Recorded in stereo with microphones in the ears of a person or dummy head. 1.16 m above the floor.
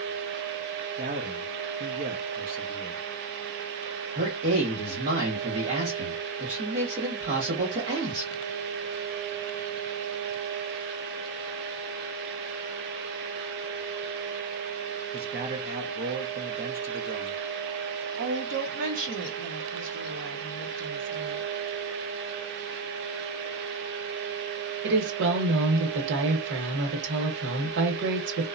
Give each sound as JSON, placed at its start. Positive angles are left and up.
{"t": 1.0, "sound": "a man speaking", "side_deg": -40, "distance_m": 0.7}
{"t": 4.2, "sound": "a man speaking", "side_deg": -30, "distance_m": 1.4}
{"t": 15.1, "sound": "a man speaking", "side_deg": -40, "distance_m": 0.6}
{"t": 18.2, "sound": "a woman speaking", "side_deg": -55, "distance_m": 0.8}
{"t": 24.8, "sound": "a woman speaking", "side_deg": -65, "distance_m": 0.9}